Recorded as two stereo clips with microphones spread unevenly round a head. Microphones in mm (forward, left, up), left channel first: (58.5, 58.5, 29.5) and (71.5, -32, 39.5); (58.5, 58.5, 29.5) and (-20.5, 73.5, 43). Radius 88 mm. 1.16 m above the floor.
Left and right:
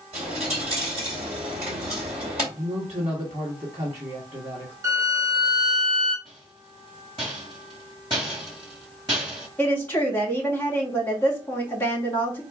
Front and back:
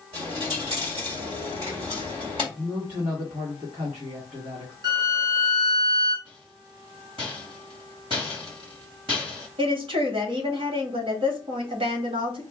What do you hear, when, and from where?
0.1 s a dropped coin: 140° right, 1.8 m
2.5 s a woman speaking: 140° right, 1.3 m
4.8 s a violin: 145° right, 1.5 m
6.2 s a rattle: 145° right, 2.0 m
9.6 s a woman speaking: 175° left, 2.0 m